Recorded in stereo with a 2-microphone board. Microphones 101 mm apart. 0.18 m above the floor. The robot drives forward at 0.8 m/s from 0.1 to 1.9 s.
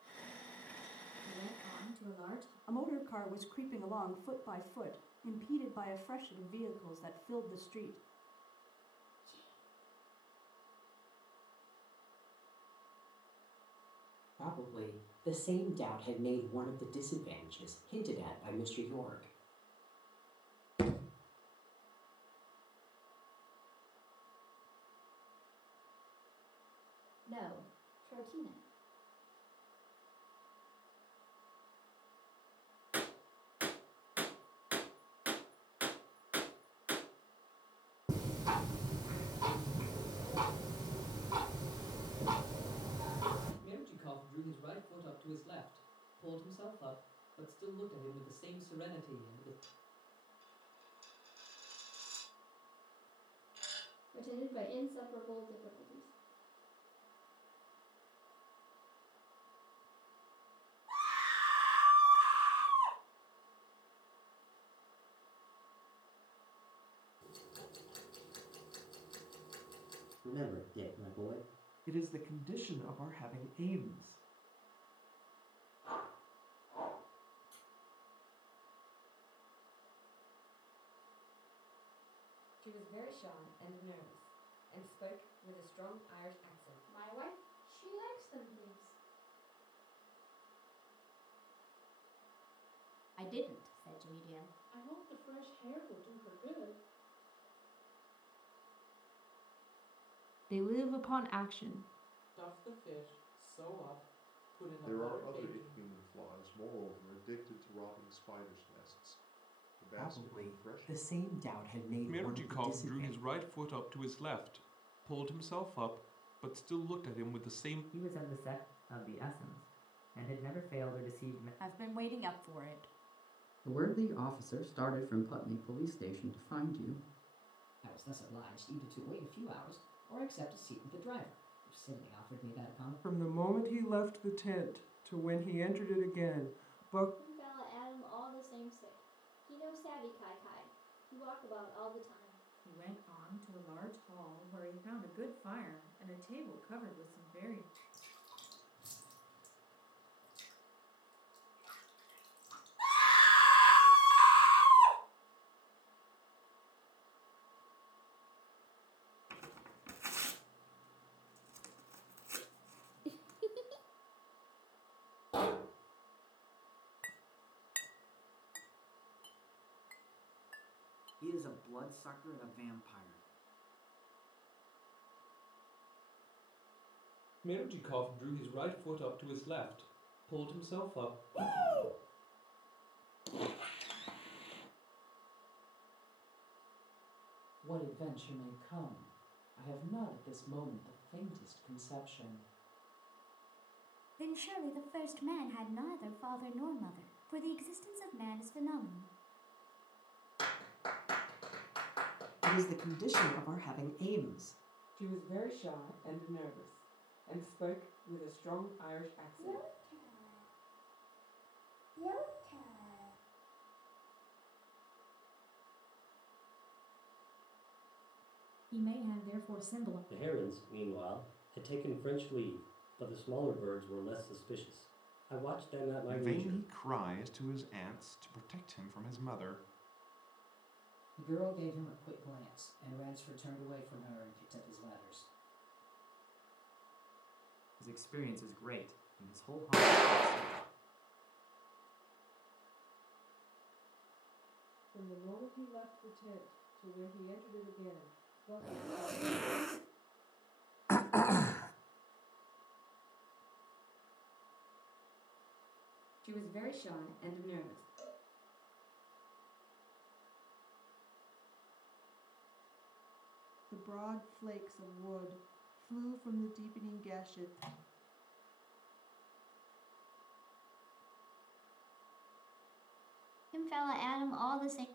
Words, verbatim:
He went on to enlarge. A motor car was creeping along foot by foot, impeded by a freshet of vehicles that filled the street. Probably the same doubt had made one of the disadvantages hinted at by Mister York. No, Trotina. Merenchikov drew his right foot up to his left, pulled himself up, but still looked at him with the same serenity and with attended by insuperable difficulties. Remember, Dick, my boy. It is the condition of our having aims. She was very shy and nervous, and spoke with a strong Irish accent. My wife, she likes them things. I didn't, said Julian. I hope the fresh hair will do her good. They live upon action. Stuff the fish, sew up, put in a There are other inhuman flies, moreover, addicted to robbing spiders' nests. The Probably the same doubt had made Merenchikov drew his right foot up to his left, pulled himself up, but still looked at him with the same... He was of the sect of the Essens, and had never failed or deceived me. I've been waiting up for it. The worthy officer started from Putney Police Station to find you. I was thus obliged either to wait a few hours or accept a seat with the driver, who civilly offered me that upon... From the moment he left the tent to when he entered it again, Buck... We fell at Adam all the same sick. He no savvy Kai Kai. He walked about all the time. He went on to a large hall where he found a good fire and a table covered with some very... He is a bloodsucker and a vampire. Merenchikov drew his right foot up to his left, pulled himself up. Woo! What adventure may come? I have not at this moment the faintest conception. Then surely the first man had neither father nor mother, for the existence of man is phenomenal. It is the condition of our having aims. She was very shy and nervous, and spoke with a strong Irish accent. Yota. Yota. He may have therefore symbolized. The herons, meanwhile, had taken French leave, but the smaller birds were less suspicious. I watched them at my leisure. In vain he cries to his aunts to protect him from his mother. The girl gave him a quick glance, and Ransford turned away from her and picked up his letters. His experience is great, and his whole heart... From the moment he left the tent to when he entered it again, Bucky... She was very shy and nervous. The broad flakes of wood flew from the deepening gashet. Him fella Adam all the same.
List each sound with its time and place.
1.3 s a woman speaking: 60° right (ahead or behind), 2.5 m
2.7 s a woman speaking: 35° left (ahead or behind), 1.4 m
9.2 s whispering: 40° left (ahead or behind), 3 m
14.4 s a woman speaking: 75° left (ahead or behind), 5 m
20.8 s a thud: 65° left (ahead or behind), 1.7 m
27.3 s a woman speaking: 55° right (ahead or behind), 5.5 m
32.9 s a gunshot: 20° right (ahead or behind), 1.1 m
38.1 s ticking: 45° right (ahead or behind), 5 m
43.6 s a man speaking: 70° left (ahead or behind), 5.5 m
49.6 s a dropped coin: 85° right, 3.5 m
54.1 s a woman speaking: 65° left (ahead or behind), 2.5 m
60.9 s a scream: 65° right (ahead or behind), 5 m
67.2 s ticking: 60° left (ahead or behind), 6 m
70.2 s a man speaking: 55° right (ahead or behind), 2.5 m
71.9 s a man speaking: 20° right (ahead or behind), 1.3 m
75.8 s a whoosh: 70° left (ahead or behind), 5 m
77.5 s a squeak: 80° left, 5.5 m
82.6 s a woman speaking: 55° left (ahead or behind), 4 m
86.9 s a woman speaking: 50° left (ahead or behind), 4 m
93.2 s a woman speaking: 5° left (ahead or behind), 1.7 m
94.7 s a woman speaking: 70° left (ahead or behind), 5.5 m
100.5 s a woman speaking: 10° left (ahead or behind), 1.3 m
102.4 s a woman speaking: 75° left (ahead or behind), 5 m
104.8 s a man speaking: 50° left (ahead or behind), 2.5 m
110.0 s a woman speaking: 30° left (ahead or behind), 1.7 m
112.1 s a man speaking: 10° left (ahead or behind), 1.1 m
117.9 s a man speaking: 30° left (ahead or behind), 1.5 m
121.6 s a woman speaking: 25° right (ahead or behind), 1.1 m
123.7 s a man speaking: 40° left (ahead or behind), 2.0 m
127.8 s a man speaking: 60° left (ahead or behind), 4.5 m
133.0 s a woman speaking: 25° left (ahead or behind), 1.0 m
137.2 s a woman speaking: 75° left (ahead or behind), 7.5 m
142.7 s a woman speaking: 25° right (ahead or behind), 3 m
147.8 s dripping: 60° left (ahead or behind), 4.5 m
152.8 s a scream: 65° left (ahead or behind), 3 m
159.3 s tearing paper: 30° right (ahead or behind), 1.6 m
163.1 s a giggle: 80° right, 0.8 m
165.3 s knocking: 65° left (ahead or behind), 4.5 m
167.0 s a clink: 15° left (ahead or behind), 0.6 m
171.2 s a man speaking: 15° left (ahead or behind), 1.8 m
177.4 s a man speaking: 75° left (ahead or behind), 3.5 m
181.3 s a shout: 75° left (ahead or behind), 4 m
183.3 s a squeak: 85° left, 0.8 m
187.6 s a woman speaking: 75° left (ahead or behind), 5 m
194.2 s a woman speaking: 25° right (ahead or behind), 1.3 m
200.4 s a clap: 70° left (ahead or behind), 7 m
202.4 s a man speaking: 40° left (ahead or behind), 1.8 m
205.0 s a woman speaking: 80° left, 7 m
209.4 s a child speaking: 75° right (ahead or behind), 5 m
212.0 s a child speaking: 45° right (ahead or behind), 6 m
218.7 s a woman speaking: 50° right (ahead or behind), 1.9 m
220.1 s a man speaking: 65° left (ahead or behind), 3 m
226.1 s a man speaking: centre (ahead or behind), 1.2 m
231.2 s a man speaking: 60° left (ahead or behind), 6 m
237.8 s a man speaking: 25° left (ahead or behind), 1.4 m
239.7 s an explosion: 5° right (ahead or behind), 2.5 m
244.9 s a woman speaking: 55° left (ahead or behind), 6 m
248.6 s a zipper: centre (ahead or behind), 0.8 m
250.9 s throat clearing: 25° left (ahead or behind), 0.6 m
256.2 s a woman speaking: 45° left (ahead or behind), 3 m
258.0 s a cowbell: 35° left (ahead or behind), 2.0 m
263.7 s a woman speaking: 10° right (ahead or behind), 1.2 m
267.6 s a microwave: 20° left (ahead or behind), 1.2 m
273.5 s a woman speaking: 5° left (ahead or behind), 1.3 m